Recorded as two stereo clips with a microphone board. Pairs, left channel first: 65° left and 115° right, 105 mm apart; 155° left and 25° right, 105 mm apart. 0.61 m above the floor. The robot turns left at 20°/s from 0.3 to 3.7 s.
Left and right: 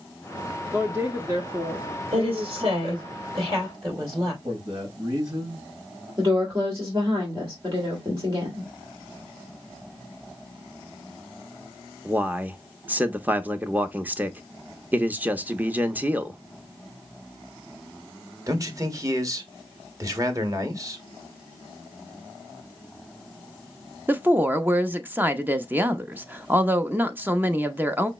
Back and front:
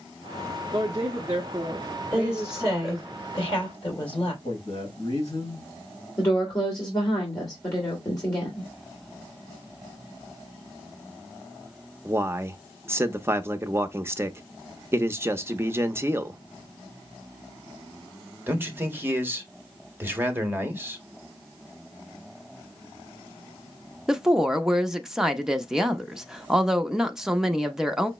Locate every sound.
0.7 s a woman speaking: 60° right, 0.8 m; by 3.1 s 110° right, 0.8 m
2.1 s a woman speaking: 135° right, 2.5 m; by 4.3 s 165° right, 2.5 m
4.4 s a man speaking: 160° right, 4 m
6.2 s a woman speaking: 160° right, 1.8 m
12.1 s a man speaking: 60° right, 0.6 m
18.5 s a man speaking: 80° right, 1.0 m
24.1 s a woman speaking: 100° right, 0.6 m